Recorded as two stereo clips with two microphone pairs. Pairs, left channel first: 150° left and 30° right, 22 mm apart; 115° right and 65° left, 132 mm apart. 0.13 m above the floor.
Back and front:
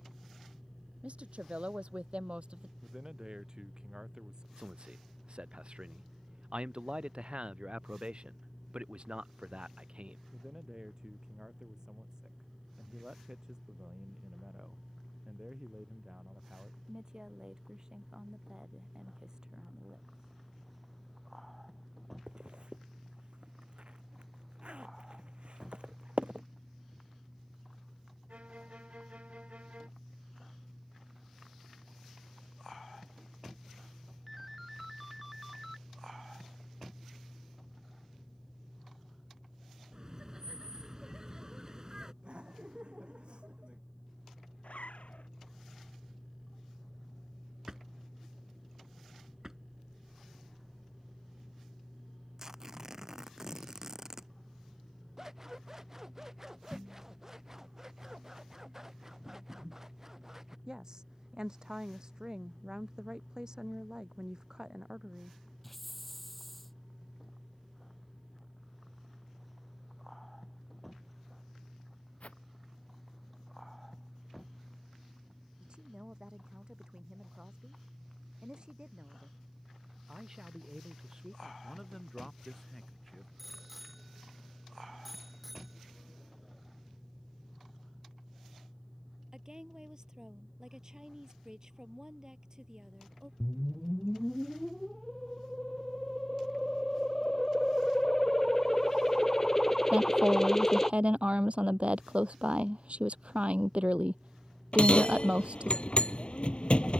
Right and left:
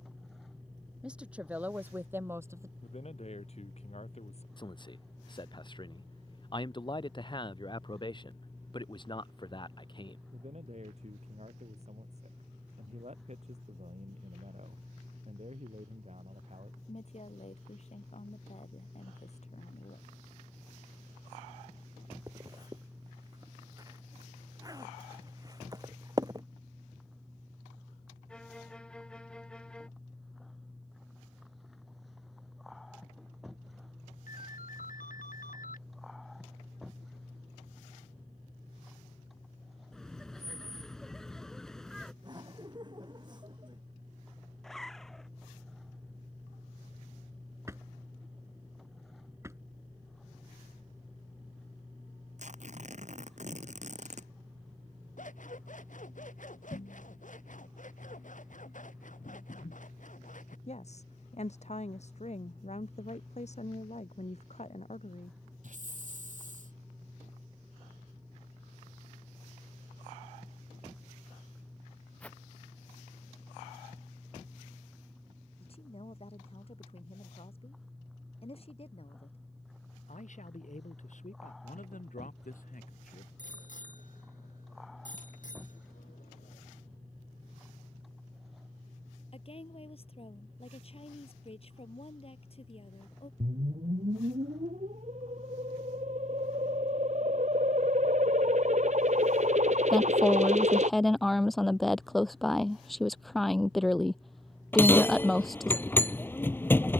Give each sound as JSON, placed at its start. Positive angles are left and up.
{"t": 1.0, "sound": "a woman speaking", "azimuth_deg": -15}
{"t": 2.8, "sound": "a man speaking", "azimuth_deg": -80}
{"t": 4.6, "sound": "a man speaking", "azimuth_deg": -60}
{"t": 10.3, "sound": "a man speaking", "azimuth_deg": 30}
{"t": 16.9, "sound": "a woman speaking", "azimuth_deg": -80}
{"t": 22.3, "sound": "a zipper", "azimuth_deg": 5}
{"t": 28.3, "sound": "a violin", "azimuth_deg": -30}
{"t": 34.3, "sound": "a ringtone", "azimuth_deg": -110}
{"t": 39.9, "sound": "laughter", "azimuth_deg": -35}
{"t": 42.2, "sound": "laughter", "azimuth_deg": 10}
{"t": 44.6, "sound": "a zipper", "azimuth_deg": 160}
{"t": 47.7, "sound": "a drawer", "azimuth_deg": 15}
{"t": 52.4, "sound": "tearing paper", "azimuth_deg": 40}
{"t": 55.2, "sound": "scissors", "azimuth_deg": -95}
{"t": 60.7, "sound": "a woman speaking", "azimuth_deg": -85}
{"t": 65.6, "sound": "a hiss", "azimuth_deg": 70}
{"t": 72.2, "sound": "a whoosh", "azimuth_deg": 165}
{"t": 75.6, "sound": "a woman speaking", "azimuth_deg": -70}
{"t": 80.1, "sound": "a man speaking", "azimuth_deg": -90}
{"t": 81.6, "sound": "a man speaking", "azimuth_deg": -125}
{"t": 83.4, "sound": "a bicycle bell", "azimuth_deg": -115}
{"t": 89.3, "sound": "a woman speaking", "azimuth_deg": -80}
{"t": 93.4, "sound": "a whoosh", "azimuth_deg": 85}
{"t": 99.9, "sound": "a woman speaking", "azimuth_deg": -25}
{"t": 104.7, "sound": "a bell", "azimuth_deg": 175}